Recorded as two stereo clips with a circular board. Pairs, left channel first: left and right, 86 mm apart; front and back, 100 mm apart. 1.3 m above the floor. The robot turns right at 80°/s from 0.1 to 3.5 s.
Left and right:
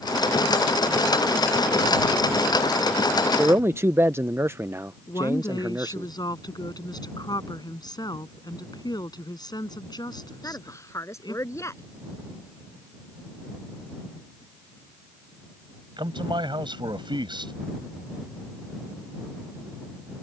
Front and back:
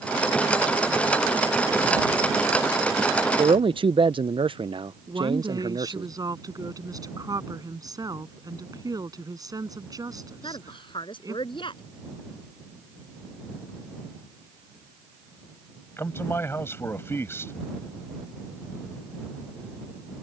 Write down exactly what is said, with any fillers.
There are only two beds in the nursery now, Jane's and her nurse's. One day she resolved to go to Mister Cropper himself and appeal to his sense of justice. That is the hardest if... word yet. Come to my house for a feast.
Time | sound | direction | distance
3.4 | a man speaking | 160° right | ?
5.1 | a woman speaking | 130° left | ?
10.4 | a woman speaking | 35° left | ?
16.0 | a man speaking | 65° right | ?